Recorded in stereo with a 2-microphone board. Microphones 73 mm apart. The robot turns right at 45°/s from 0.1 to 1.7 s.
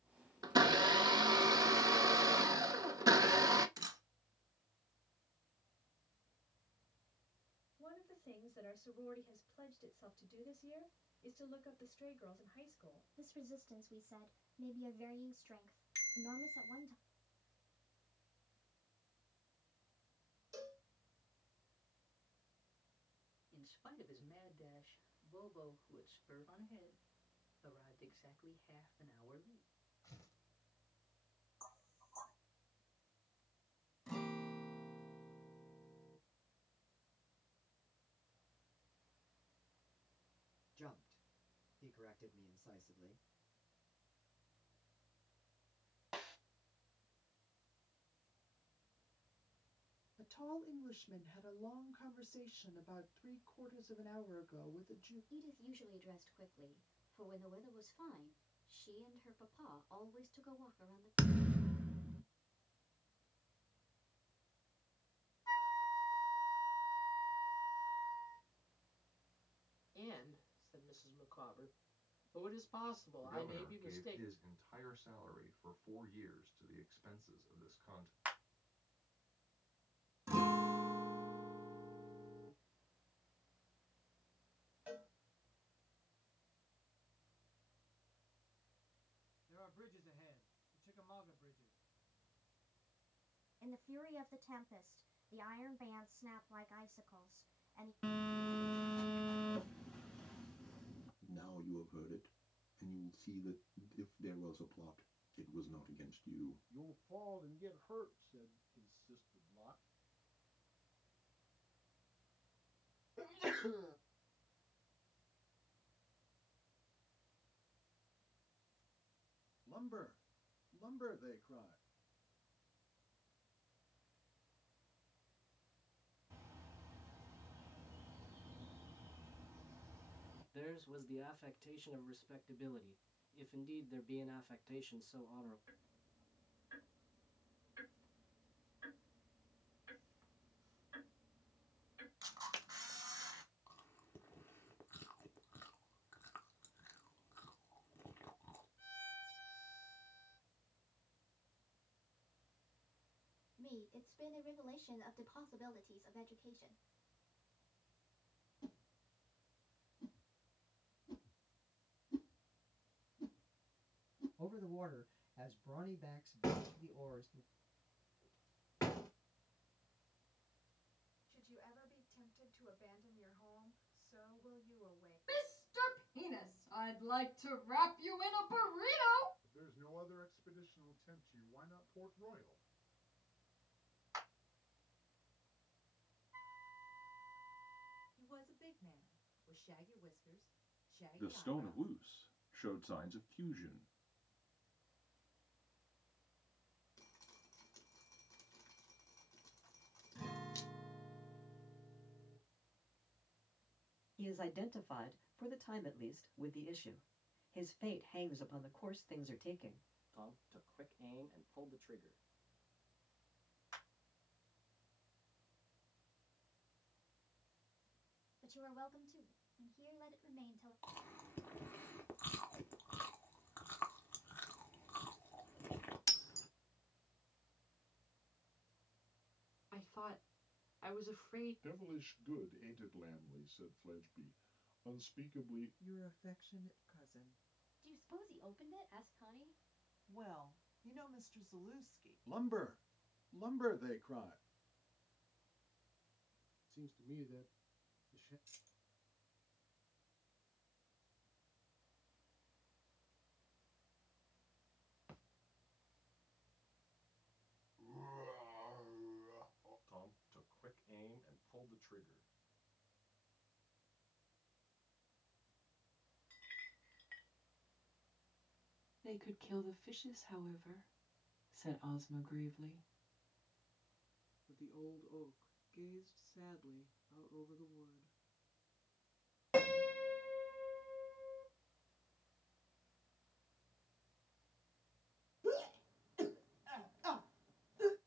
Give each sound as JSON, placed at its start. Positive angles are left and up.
{"t": 0.4, "sound": "a blender", "azimuth_deg": -115, "distance_m": 0.6}
{"t": 3.8, "sound": "a camera shutter", "side_deg": -60, "distance_m": 0.8}
{"t": 7.8, "sound": "a woman speaking", "side_deg": 50, "distance_m": 2.5}
{"t": 13.2, "sound": "a woman speaking", "side_deg": -25, "distance_m": 1.2}
{"t": 15.9, "sound": "a bell", "side_deg": 45, "distance_m": 2.0}
{"t": 20.5, "sound": "a cowbell", "side_deg": -50, "distance_m": 1.3}
{"t": 23.5, "sound": "a man speaking", "side_deg": 30, "distance_m": 2.5}
{"t": 30.0, "sound": "tearing paper", "side_deg": 45, "distance_m": 1.3}
{"t": 31.6, "sound": "knocking", "side_deg": 35, "distance_m": 2.0}
{"t": 34.1, "sound": "a guitar", "side_deg": 10, "distance_m": 0.7}
{"t": 40.8, "sound": "a man speaking", "side_deg": 20, "distance_m": 1.8}
{"t": 46.1, "sound": "a snare drum", "side_deg": -5, "distance_m": 0.8}
{"t": 50.2, "sound": "a woman speaking", "side_deg": 35, "distance_m": 2.0}
{"t": 55.3, "sound": "a woman speaking", "side_deg": 15, "distance_m": 1.6}
{"t": 61.2, "sound": "a thud", "side_deg": -20, "distance_m": 0.5}
{"t": 65.5, "sound": "a flute", "side_deg": 55, "distance_m": 1.4}
{"t": 70.0, "sound": "a woman speaking", "side_deg": 45, "distance_m": 2.5}
{"t": 73.2, "sound": "a man speaking", "side_deg": -30, "distance_m": 1.7}
{"t": 78.2, "sound": "a clap", "side_deg": -20, "distance_m": 1.0}
{"t": 80.3, "sound": "a guitar", "side_deg": -40, "distance_m": 0.9}
{"t": 84.9, "sound": "a cowbell", "side_deg": -20, "distance_m": 1.4}
{"t": 89.5, "sound": "a man speaking", "side_deg": 45, "distance_m": 2.0}
{"t": 93.6, "sound": "a woman speaking", "side_deg": -35, "distance_m": 1.4}
{"t": 98.0, "sound": "a phone buzzing", "side_deg": 10, "distance_m": 0.8}
{"t": 101.2, "sound": "a man speaking", "side_deg": 55, "distance_m": 2.5}
{"t": 106.7, "sound": "a man speaking", "side_deg": -35, "distance_m": 1.4}
{"t": 113.2, "sound": "a sneeze", "side_deg": -10, "distance_m": 1.0}
{"t": 119.7, "sound": "a man speaking", "side_deg": 50, "distance_m": 2.0}
{"t": 126.3, "sound": "a bird", "side_deg": -35, "distance_m": 2.0}
{"t": 130.5, "sound": "a man speaking", "side_deg": 0, "distance_m": 1.0}
{"t": 135.7, "sound": "ticking", "side_deg": -45, "distance_m": 1.3}
{"t": 142.2, "sound": "a camera shutter", "side_deg": -60, "distance_m": 1.2}
{"t": 143.7, "sound": "chewing", "side_deg": 30, "distance_m": 0.7}
{"t": 148.8, "sound": "a violin", "side_deg": 30, "distance_m": 2.5}
{"t": 153.6, "sound": "a woman speaking", "side_deg": 25, "distance_m": 1.7}
{"t": 158.6, "sound": "a whoosh", "side_deg": 75, "distance_m": 2.0}
{"t": 164.4, "sound": "a man speaking", "side_deg": -25, "distance_m": 1.6}
{"t": 166.4, "sound": "a door slam", "side_deg": 50, "distance_m": 2.5}
{"t": 171.3, "sound": "a woman speaking", "side_deg": 35, "distance_m": 2.5}
{"t": 175.3, "sound": "a shout", "side_deg": 55, "distance_m": 1.9}
{"t": 179.4, "sound": "a man speaking", "side_deg": 55, "distance_m": 2.5}
{"t": 184.1, "sound": "a clap", "side_deg": -45, "distance_m": 1.9}
{"t": 186.3, "sound": "a flute", "side_deg": -30, "distance_m": 0.7}
{"t": 188.2, "sound": "a woman speaking", "side_deg": 45, "distance_m": 2.5}
{"t": 191.2, "sound": "a man speaking", "side_deg": 25, "distance_m": 2.5}
{"t": 197.0, "sound": "dripping", "side_deg": 50, "distance_m": 1.2}
{"t": 200.2, "sound": "a guitar", "side_deg": 5, "distance_m": 1.3}
{"t": 204.2, "sound": "a man speaking", "side_deg": 20, "distance_m": 1.4}
{"t": 210.1, "sound": "a man speaking", "side_deg": -30, "distance_m": 1.1}
{"t": 213.7, "sound": "a clap", "side_deg": 45, "distance_m": 2.5}
{"t": 218.4, "sound": "a woman speaking", "side_deg": 45, "distance_m": 2.5}
{"t": 220.8, "sound": "chewing", "side_deg": 30, "distance_m": 0.7}
{"t": 226.1, "sound": "breaking glass", "side_deg": 45, "distance_m": 0.6}
{"t": 229.7, "sound": "a woman speaking", "side_deg": 30, "distance_m": 2.5}
{"t": 231.6, "sound": "a man speaking", "side_deg": -15, "distance_m": 1.1}
{"t": 235.8, "sound": "a woman speaking", "side_deg": 60, "distance_m": 2.5}
{"t": 237.8, "sound": "a woman speaking", "side_deg": -15, "distance_m": 1.2}
{"t": 240.1, "sound": "a woman speaking", "side_deg": -5, "distance_m": 1.0}
{"t": 242.3, "sound": "a man speaking", "side_deg": 0, "distance_m": 1.0}
{"t": 246.7, "sound": "a man speaking", "side_deg": -45, "distance_m": 1.7}
{"t": 248.5, "sound": "a dropped coin", "side_deg": -35, "distance_m": 0.9}
{"t": 255.1, "sound": "a splash", "side_deg": -20, "distance_m": 1.5}
{"t": 257.8, "sound": "laughter", "side_deg": -20, "distance_m": 1.6}
{"t": 259.9, "sound": "a man speaking", "side_deg": 30, "distance_m": 2.0}
{"t": 266.3, "sound": "a clink", "side_deg": 20, "distance_m": 0.8}
{"t": 269.0, "sound": "a woman speaking", "side_deg": 0, "distance_m": 1.4}
{"t": 274.5, "sound": "a woman speaking", "side_deg": 50, "distance_m": 2.5}
{"t": 279.5, "sound": "a piano", "side_deg": 20, "distance_m": 0.7}
{"t": 285.4, "sound": "a shout", "side_deg": -35, "distance_m": 1.3}